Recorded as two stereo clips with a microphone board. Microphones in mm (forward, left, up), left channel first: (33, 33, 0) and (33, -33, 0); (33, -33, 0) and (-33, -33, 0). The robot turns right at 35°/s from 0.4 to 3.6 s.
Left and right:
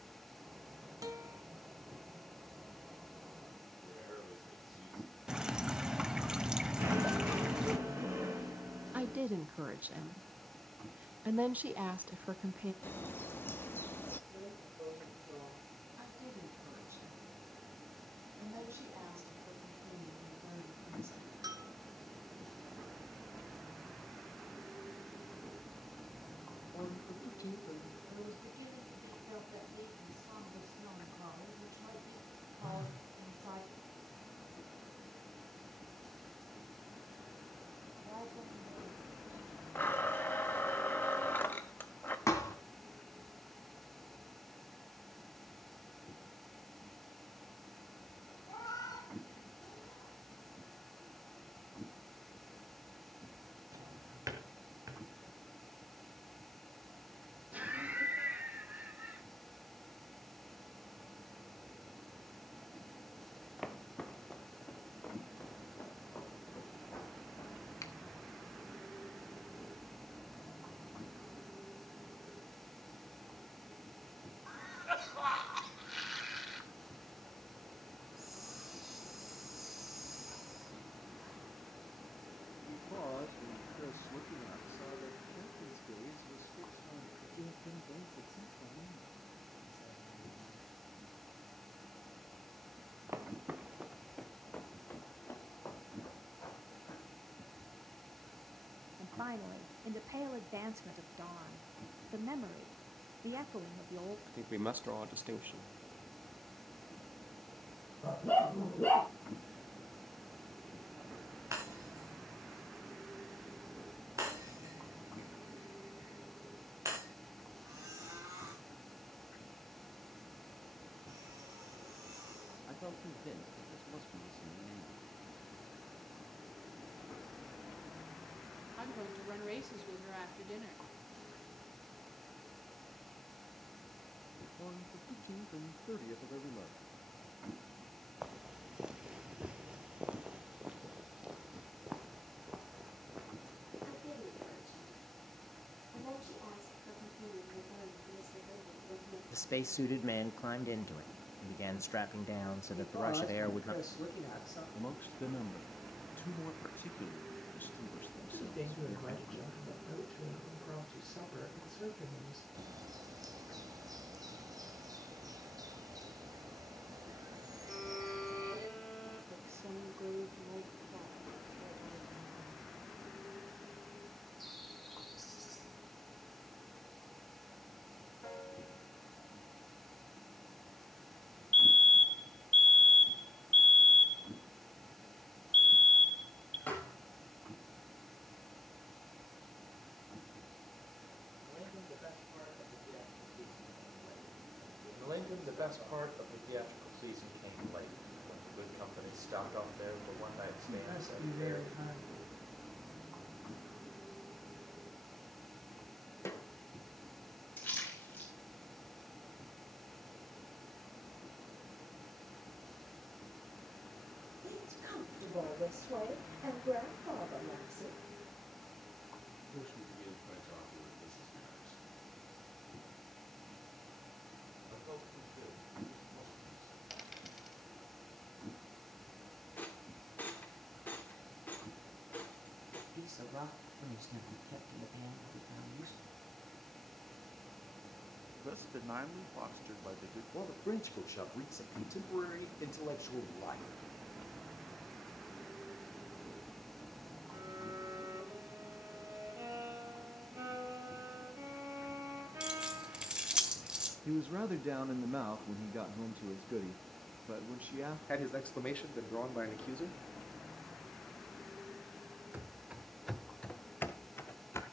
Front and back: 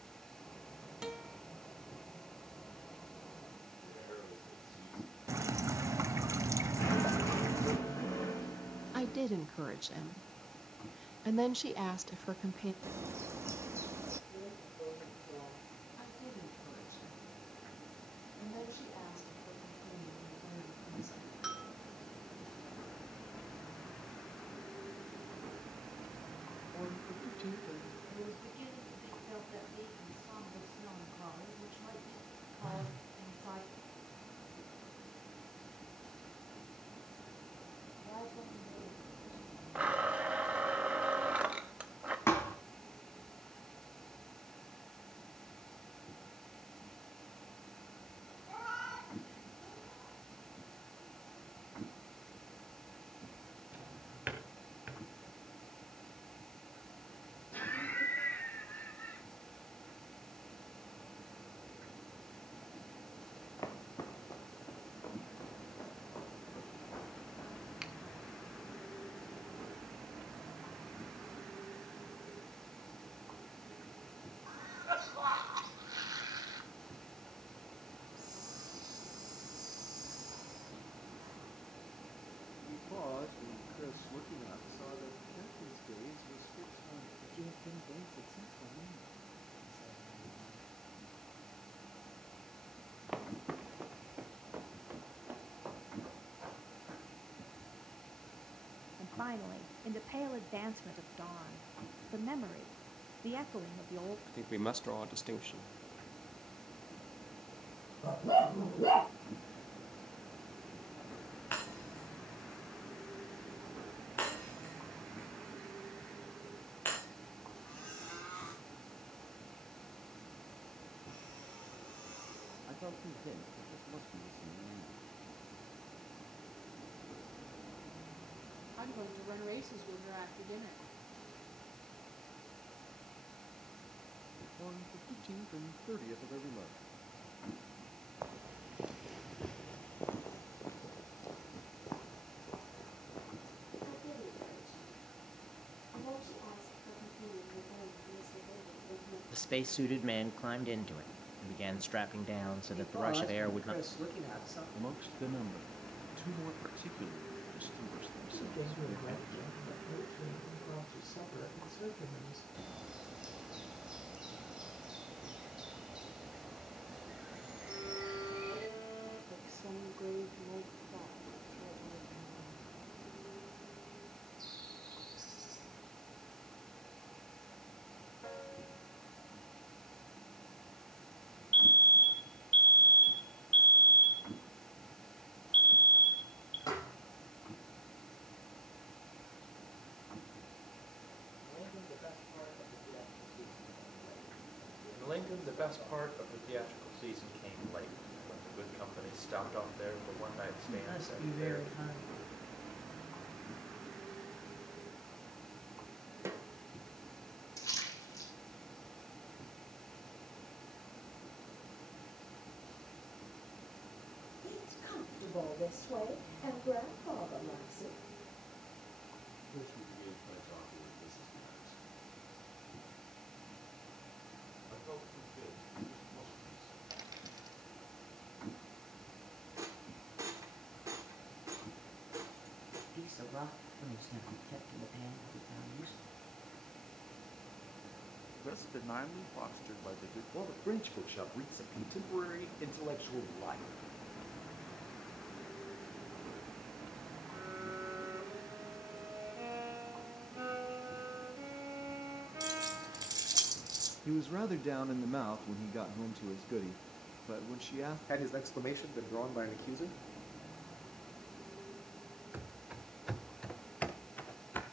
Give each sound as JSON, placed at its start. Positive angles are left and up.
{"t": 1.0, "sound": "a guitar", "azimuth_deg": -100, "distance_m": 1.3}
{"t": 3.8, "sound": "a man speaking", "azimuth_deg": -10, "distance_m": 5.5}
{"t": 5.3, "sound": "dripping", "azimuth_deg": -165, "distance_m": 0.7}
{"t": 6.8, "sound": "knocking", "azimuth_deg": -35, "distance_m": 7.0}
{"t": 8.9, "sound": "a woman speaking", "azimuth_deg": -95, "distance_m": 0.6}
{"t": 12.8, "sound": "a bird", "azimuth_deg": 140, "distance_m": 0.5}
{"t": 14.3, "sound": "a drawer", "azimuth_deg": -50, "distance_m": 9.5}
{"t": 16.0, "sound": "a woman speaking", "azimuth_deg": -45, "distance_m": 5.5}
{"t": 21.4, "sound": "a bell", "azimuth_deg": -95, "distance_m": 1.9}
{"t": 26.7, "sound": "a man speaking", "azimuth_deg": 75, "distance_m": 3.0}
{"t": 28.1, "sound": "a man speaking", "azimuth_deg": -115, "distance_m": 5.5}
{"t": 32.6, "sound": "a phone buzzing", "azimuth_deg": 100, "distance_m": 3.5}
{"t": 38.0, "sound": "a woman speaking", "azimuth_deg": -35, "distance_m": 6.0}
{"t": 39.8, "sound": "a blender", "azimuth_deg": 120, "distance_m": 1.3}
{"t": 42.3, "sound": "a thud", "azimuth_deg": 50, "distance_m": 2.5}
{"t": 48.5, "sound": "a cat meowing", "azimuth_deg": 85, "distance_m": 2.5}
{"t": 53.7, "sound": "a drawer", "azimuth_deg": -115, "distance_m": 1.8}
{"t": 57.5, "sound": "laughter", "azimuth_deg": -45, "distance_m": 0.9}
{"t": 63.6, "sound": "footsteps", "azimuth_deg": 5, "distance_m": 1.0}
{"t": 67.8, "sound": "a finger snap", "azimuth_deg": 105, "distance_m": 1.3}
{"t": 74.5, "sound": "a cough", "azimuth_deg": 180, "distance_m": 3.0}
{"t": 78.0, "sound": "a hiss", "azimuth_deg": -175, "distance_m": 2.0}
{"t": 82.7, "sound": "a man speaking", "azimuth_deg": 45, "distance_m": 1.2}
{"t": 87.2, "sound": "a man speaking", "azimuth_deg": 90, "distance_m": 1.4}
{"t": 93.1, "sound": "footsteps", "azimuth_deg": -90, "distance_m": 0.9}
{"t": 99.0, "sound": "a woman speaking", "azimuth_deg": -125, "distance_m": 1.1}
{"t": 104.3, "sound": "a man speaking", "azimuth_deg": -70, "distance_m": 0.8}
{"t": 108.0, "sound": "a dog barking", "azimuth_deg": 25, "distance_m": 8.5}
{"t": 111.5, "sound": "breaking glass", "azimuth_deg": -55, "distance_m": 6.0}
{"t": 117.7, "sound": "a squeak", "azimuth_deg": -60, "distance_m": 5.5}
{"t": 122.7, "sound": "a man speaking", "azimuth_deg": 165, "distance_m": 1.0}
{"t": 128.8, "sound": "a woman speaking", "azimuth_deg": -175, "distance_m": 2.0}
{"t": 134.6, "sound": "a man speaking", "azimuth_deg": 95, "distance_m": 0.8}
{"t": 138.2, "sound": "footsteps", "azimuth_deg": -170, "distance_m": 0.9}
{"t": 143.8, "sound": "a woman speaking", "azimuth_deg": -5, "distance_m": 6.5}
{"t": 149.3, "sound": "a man speaking", "azimuth_deg": 75, "distance_m": 0.8}
{"t": 152.7, "sound": "a man speaking", "azimuth_deg": 85, "distance_m": 3.5}
{"t": 154.8, "sound": "a man speaking", "azimuth_deg": 125, "distance_m": 1.2}
{"t": 158.2, "sound": "a woman speaking", "azimuth_deg": 5, "distance_m": 9.0}
{"t": 162.6, "sound": "a bird", "azimuth_deg": -100, "distance_m": 1.7}
{"t": 167.7, "sound": "a violin", "azimuth_deg": 20, "distance_m": 4.0}
{"t": 169.3, "sound": "a woman speaking", "azimuth_deg": -130, "distance_m": 2.0}
{"t": 174.4, "sound": "a bird", "azimuth_deg": 180, "distance_m": 2.5}
{"t": 178.2, "sound": "a piano", "azimuth_deg": 45, "distance_m": 1.7}
{"t": 181.5, "sound": "a fire alarm", "azimuth_deg": 40, "distance_m": 1.4}
{"t": 186.7, "sound": "a thud", "azimuth_deg": 25, "distance_m": 8.0}
{"t": 191.4, "sound": "a man speaking", "azimuth_deg": -20, "distance_m": 9.0}
{"t": 194.9, "sound": "a man speaking", "azimuth_deg": -100, "distance_m": 3.5}
{"t": 200.7, "sound": "a woman speaking", "azimuth_deg": -90, "distance_m": 4.0}
{"t": 206.2, "sound": "a snare drum", "azimuth_deg": 135, "distance_m": 1.5}
{"t": 207.6, "sound": "a splash", "azimuth_deg": 25, "distance_m": 5.5}
{"t": 214.4, "sound": "a woman speaking", "azimuth_deg": -50, "distance_m": 8.5}
{"t": 219.5, "sound": "a man speaking", "azimuth_deg": 5, "distance_m": 9.0}
{"t": 224.7, "sound": "a man speaking", "azimuth_deg": -90, "distance_m": 7.0}
{"t": 226.9, "sound": "a dropped coin", "azimuth_deg": 180, "distance_m": 3.5}
{"t": 229.6, "sound": "a rattle", "azimuth_deg": 150, "distance_m": 2.0}
{"t": 232.9, "sound": "a man speaking", "azimuth_deg": -120, "distance_m": 4.0}
{"t": 238.4, "sound": "a man speaking", "azimuth_deg": -45, "distance_m": 0.9}
{"t": 240.3, "sound": "a man speaking", "azimuth_deg": 60, "distance_m": 2.0}
{"t": 247.3, "sound": "a violin", "azimuth_deg": -135, "distance_m": 5.0}
{"t": 252.4, "sound": "keys jangling", "azimuth_deg": -170, "distance_m": 1.8}
{"t": 254.1, "sound": "a man speaking", "azimuth_deg": -100, "distance_m": 0.9}
{"t": 258.1, "sound": "a man speaking", "azimuth_deg": 25, "distance_m": 1.6}
{"t": 262.3, "sound": "running footsteps", "azimuth_deg": -130, "distance_m": 0.9}